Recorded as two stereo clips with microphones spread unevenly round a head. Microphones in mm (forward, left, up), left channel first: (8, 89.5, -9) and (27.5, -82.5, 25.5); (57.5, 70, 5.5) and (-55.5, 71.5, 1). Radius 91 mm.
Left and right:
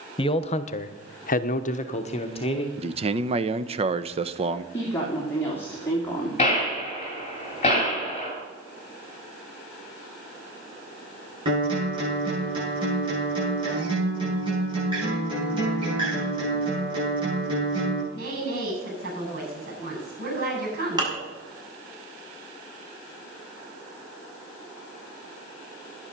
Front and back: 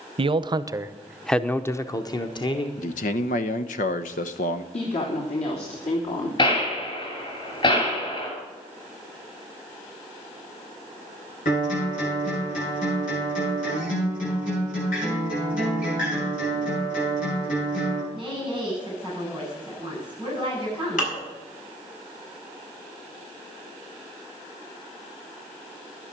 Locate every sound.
0.2 s a man speaking: 150° left, 1.0 m; by 2.7 s 40° left, 1.5 m
2.8 s a man speaking: 25° right, 0.8 m
4.7 s a woman speaking: 20° left, 3 m
6.4 s a gunshot: 40° left, 7 m
11.4 s a guitar: 20° right, 9 m
18.1 s a woman speaking: 65° right, 9 m
21.0 s dishes clattering: 15° right, 6 m